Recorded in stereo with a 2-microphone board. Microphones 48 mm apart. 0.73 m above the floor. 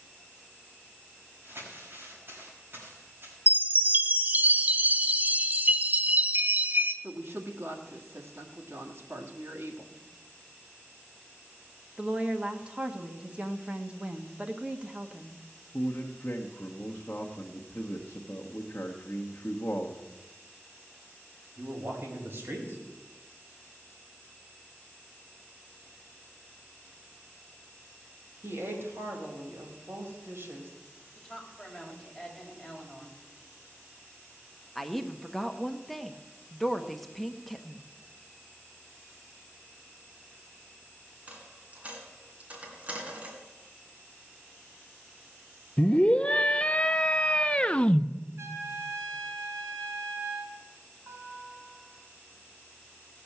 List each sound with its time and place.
1.4 s crumpling: 45° right (ahead or behind), 5 m
3.5 s a chime: 35° right (ahead or behind), 0.7 m
7.0 s a woman speaking: 60° right (ahead or behind), 1.5 m
12.0 s a woman speaking: 20° right (ahead or behind), 1.2 m
15.7 s a man speaking: 35° left (ahead or behind), 1.2 m
21.6 s a man speaking: 50° right (ahead or behind), 4 m
28.4 s a woman speaking: 55° right (ahead or behind), 3.5 m
31.1 s a woman speaking: 5° left (ahead or behind), 4 m
34.8 s a woman speaking: 5° left (ahead or behind), 0.8 m
41.3 s a dropped coin: 30° right (ahead or behind), 2.5 m
45.8 s a scream: 25° left (ahead or behind), 0.5 m
48.4 s a trumpet: 70° right (ahead or behind), 3.5 m
51.1 s a guitar: 40° right (ahead or behind), 5 m